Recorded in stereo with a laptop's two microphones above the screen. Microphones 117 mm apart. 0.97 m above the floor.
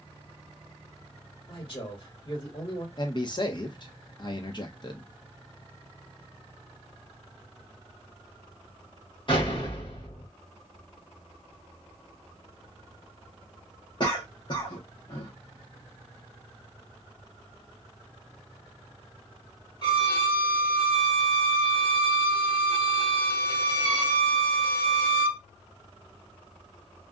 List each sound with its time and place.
1.5 s a man speaking: 45° left (ahead or behind), 1.5 m
3.0 s a man speaking: 40° left (ahead or behind), 0.8 m
9.3 s an explosion: 45° left (ahead or behind), 1.1 m
14.0 s a cough: 40° left (ahead or behind), 0.8 m
19.8 s a violin: 40° left (ahead or behind), 1.6 m